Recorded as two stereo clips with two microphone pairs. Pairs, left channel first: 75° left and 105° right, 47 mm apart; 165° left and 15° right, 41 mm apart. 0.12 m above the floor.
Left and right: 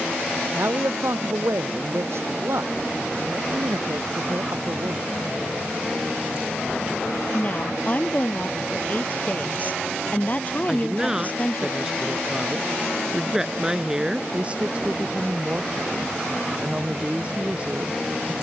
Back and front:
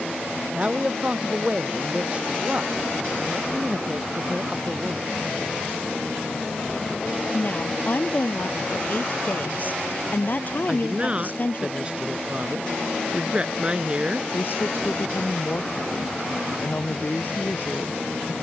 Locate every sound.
0.6 s a man speaking: 80° right
7.3 s a woman speaking: 125° left
10.7 s a woman speaking: 35° right
14.3 s a woman speaking: 165° right